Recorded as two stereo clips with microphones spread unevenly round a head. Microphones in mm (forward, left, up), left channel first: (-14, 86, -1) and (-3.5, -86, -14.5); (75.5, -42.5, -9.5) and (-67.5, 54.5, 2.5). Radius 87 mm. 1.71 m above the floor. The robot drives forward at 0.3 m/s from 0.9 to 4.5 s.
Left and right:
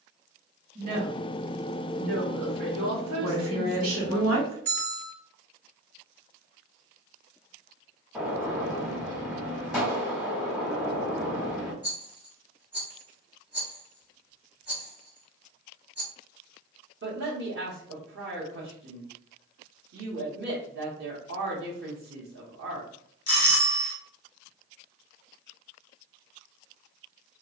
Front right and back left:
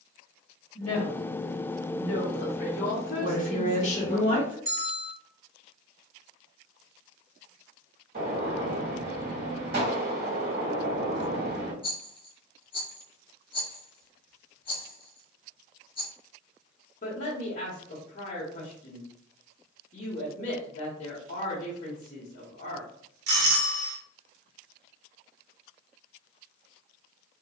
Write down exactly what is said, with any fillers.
No. No, Alfred, your first What if you're in the moonlight? But let me ask a prior question. You admit that there are differences of art.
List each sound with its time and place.
0.8 s a woman speaking: 50° right, 1.5 m; by 4.2 s 90° right, 1.2 m
3.2 s a woman speaking: 80° right, 1.3 m; by 4.5 s 95° right, 1.3 m
4.7 s a bell: 175° left, 1.8 m
8.1 s a gunshot: 175° right, 2.0 m
11.8 s a rattle: 5° right, 1.3 m
17.0 s a man speaking: 80° right, 1.0 m
23.3 s a doorbell: 155° left, 1.3 m